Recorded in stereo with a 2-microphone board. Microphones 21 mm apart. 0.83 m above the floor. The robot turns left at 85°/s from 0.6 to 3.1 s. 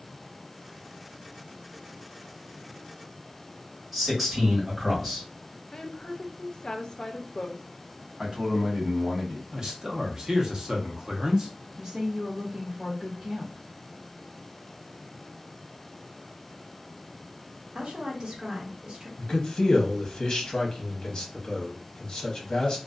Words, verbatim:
sixteen across. I am perfectly satisfied with both. I told him I didn't want to get. My stars, here's a sudden clearance. You say you were looking for a good camp. How shall I describe this trip? You could feel the fish striking against the boat in such vast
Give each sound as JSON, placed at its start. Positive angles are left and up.
{"t": 3.9, "sound": "a man speaking", "side_deg": -5, "distance_m": 1.6}
{"t": 5.7, "sound": "a woman speaking", "side_deg": 35, "distance_m": 0.5}
{"t": 8.2, "sound": "a man speaking", "side_deg": -40, "distance_m": 1.3}
{"t": 9.5, "sound": "a man speaking", "side_deg": -30, "distance_m": 0.7}
{"t": 11.8, "sound": "a woman speaking", "side_deg": -25, "distance_m": 0.8}
{"t": 17.8, "sound": "a woman speaking", "side_deg": -35, "distance_m": 1.1}
{"t": 19.2, "sound": "a man speaking", "side_deg": 40, "distance_m": 0.7}